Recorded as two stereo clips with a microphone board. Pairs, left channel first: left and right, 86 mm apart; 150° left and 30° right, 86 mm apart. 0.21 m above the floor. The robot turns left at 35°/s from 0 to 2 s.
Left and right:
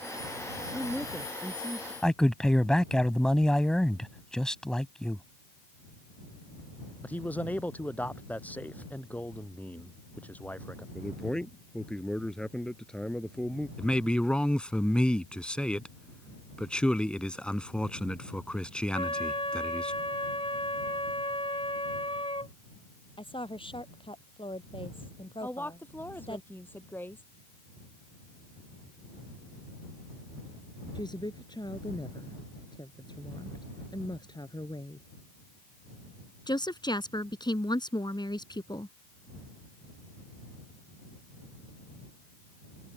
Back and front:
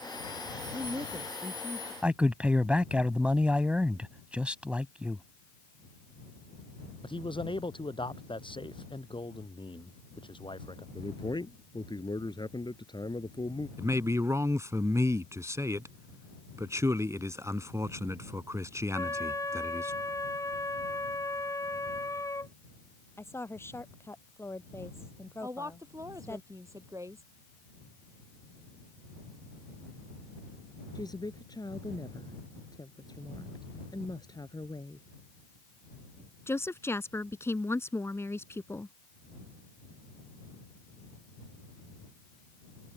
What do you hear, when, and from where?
0.7 s a woman speaking: 10° left; by 1.9 s 35° right
2.0 s a man speaking: 20° left
7.0 s a man speaking: 160° left
10.9 s a man speaking: 170° left
13.8 s a man speaking: 15° left
18.9 s a flute: 95° left
23.2 s a woman speaking: 90° left
25.4 s a woman speaking: 20° left
30.9 s a woman speaking: 120° left
36.5 s a woman speaking: 95° left